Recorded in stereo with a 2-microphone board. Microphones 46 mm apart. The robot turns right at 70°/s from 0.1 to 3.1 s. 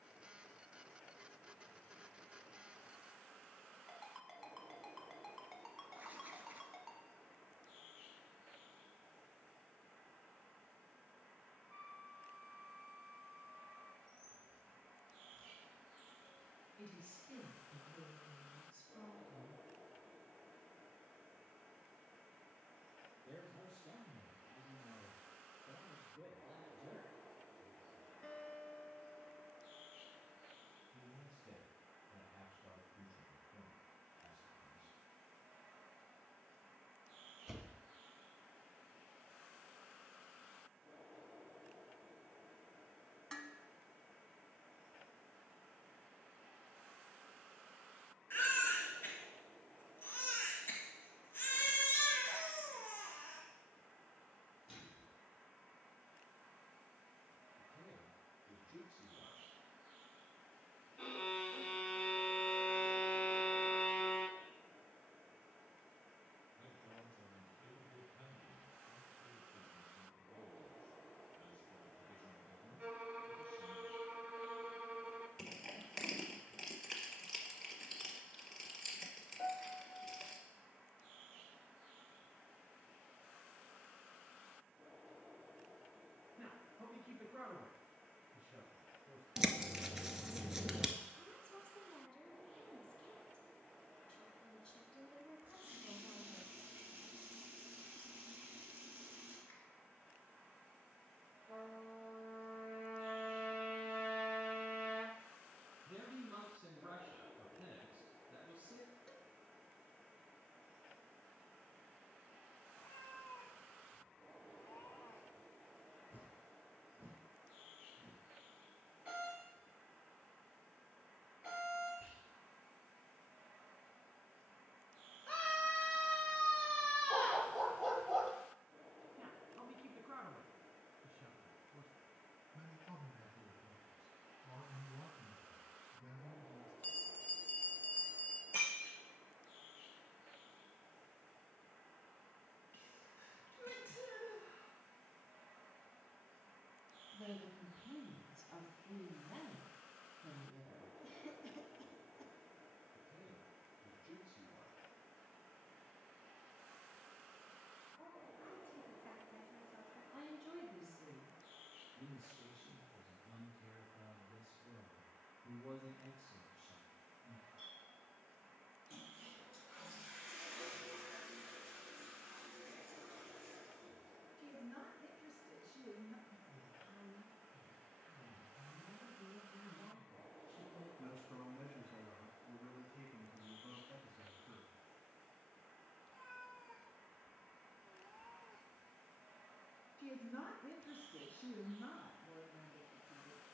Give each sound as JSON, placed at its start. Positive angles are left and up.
{"t": 3.9, "sound": "a ringtone", "side_deg": -10, "distance_m": 1.0}
{"t": 5.9, "sound": "writing", "side_deg": -40, "distance_m": 0.6}
{"t": 11.7, "sound": "a flute", "side_deg": 5, "distance_m": 4.5}
{"t": 14.1, "sound": "a squeak", "side_deg": 10, "distance_m": 3.5}
{"t": 16.8, "sound": "a woman speaking", "side_deg": 25, "distance_m": 2.0}
{"t": 23.2, "sound": "a man speaking", "side_deg": 0, "distance_m": 4.5}
{"t": 28.2, "sound": "a guitar", "side_deg": 20, "distance_m": 0.7}
{"t": 30.9, "sound": "a man speaking", "side_deg": -20, "distance_m": 4.0}
{"t": 37.5, "sound": "a door slam", "side_deg": -10, "distance_m": 0.8}
{"t": 43.3, "sound": "dishes clattering", "side_deg": 10, "distance_m": 0.7}
{"t": 48.3, "sound": "a baby crying", "side_deg": 60, "distance_m": 1.9}
{"t": 54.7, "sound": "a microwave", "side_deg": -5, "distance_m": 3.5}
{"t": 57.6, "sound": "a man speaking", "side_deg": -20, "distance_m": 3.5}
{"t": 61.0, "sound": "a violin", "side_deg": 25, "distance_m": 0.6}
{"t": 66.6, "sound": "a man speaking", "side_deg": 30, "distance_m": 3.0}
{"t": 72.8, "sound": "a violin", "side_deg": -30, "distance_m": 0.8}
{"t": 75.4, "sound": "crushing", "side_deg": 5, "distance_m": 1.1}
{"t": 79.4, "sound": "a piano", "side_deg": 10, "distance_m": 2.0}
{"t": 86.4, "sound": "a man speaking", "side_deg": -20, "distance_m": 2.5}
{"t": 89.4, "sound": "a bird", "side_deg": -15, "distance_m": 0.6}
{"t": 91.2, "sound": "a woman speaking", "side_deg": 20, "distance_m": 1.6}
{"t": 95.5, "sound": "a running tap", "side_deg": -35, "distance_m": 1.6}
{"t": 99.5, "sound": "a finger snap", "side_deg": 60, "distance_m": 2.5}
{"t": 101.5, "sound": "a trumpet", "side_deg": -20, "distance_m": 2.5}
{"t": 105.9, "sound": "a man speaking", "side_deg": -30, "distance_m": 2.0}
{"t": 109.1, "sound": "a cowbell", "side_deg": 15, "distance_m": 0.8}
{"t": 112.7, "sound": "a cat meowing", "side_deg": 85, "distance_m": 1.6}
{"t": 116.1, "sound": "a whoosh", "side_deg": -45, "distance_m": 1.9}
{"t": 119.0, "sound": "a doorbell", "side_deg": -25, "distance_m": 4.0}
{"t": 122.0, "sound": "whispering", "side_deg": -5, "distance_m": 3.0}
{"t": 125.3, "sound": "a scream", "side_deg": 25, "distance_m": 3.0}
{"t": 127.1, "sound": "a dog barking", "side_deg": 10, "distance_m": 1.5}
{"t": 129.2, "sound": "a man speaking", "side_deg": -35, "distance_m": 1.3}
{"t": 132.5, "sound": "a man speaking", "side_deg": -15, "distance_m": 1.3}
{"t": 136.8, "sound": "a bell", "side_deg": 45, "distance_m": 0.7}
{"t": 138.5, "sound": "breaking glass", "side_deg": -40, "distance_m": 3.0}
{"t": 142.7, "sound": "a sneeze", "side_deg": 55, "distance_m": 2.5}
{"t": 147.1, "sound": "a woman speaking", "side_deg": 10, "distance_m": 1.5}
{"t": 151.0, "sound": "a cough", "side_deg": 15, "distance_m": 1.4}
{"t": 152.9, "sound": "a man speaking", "side_deg": -20, "distance_m": 3.0}
{"t": 158.0, "sound": "a woman speaking", "side_deg": 40, "distance_m": 3.0}
{"t": 160.1, "sound": "a woman speaking", "side_deg": 5, "distance_m": 1.4}
{"t": 162.0, "sound": "a man speaking", "side_deg": 10, "distance_m": 3.0}
{"t": 167.6, "sound": "a clink", "side_deg": -10, "distance_m": 4.0}
{"t": 168.9, "sound": "a toilet flushing", "side_deg": -10, "distance_m": 4.0}
{"t": 174.4, "sound": "a woman speaking", "side_deg": 0, "distance_m": 2.5}
{"t": 176.3, "sound": "a woman speaking", "side_deg": -20, "distance_m": 4.0}
{"t": 181.0, "sound": "a man speaking", "side_deg": 15, "distance_m": 1.9}
{"t": 186.0, "sound": "a cat meowing", "side_deg": 5, "distance_m": 0.8}
{"t": 190.0, "sound": "a woman speaking", "side_deg": 45, "distance_m": 1.8}